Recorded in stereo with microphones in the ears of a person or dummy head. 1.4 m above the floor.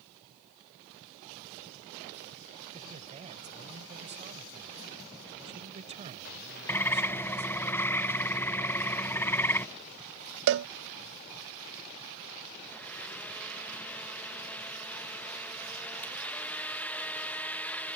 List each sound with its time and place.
2.7 s a man speaking: 35° right (ahead or behind)
6.7 s a bird: 10° left (ahead or behind)
10.5 s a cowbell: 65° right (ahead or behind)
12.7 s a blender: 5° left (ahead or behind)